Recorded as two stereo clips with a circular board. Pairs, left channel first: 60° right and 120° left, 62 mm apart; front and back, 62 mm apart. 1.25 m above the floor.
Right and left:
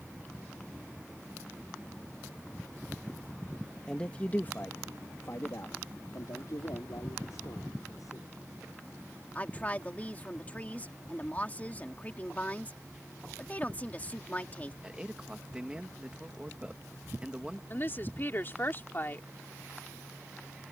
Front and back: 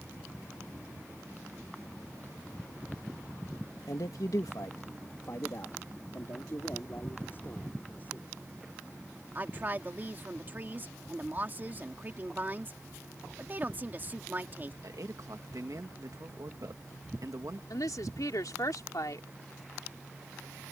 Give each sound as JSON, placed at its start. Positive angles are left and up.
{"t": 3.9, "sound": "a man speaking", "azimuth_deg": 15}
{"t": 9.3, "sound": "a woman speaking", "azimuth_deg": -125}
{"t": 14.8, "sound": "a man speaking", "azimuth_deg": -170}
{"t": 17.7, "sound": "a woman speaking", "azimuth_deg": -10}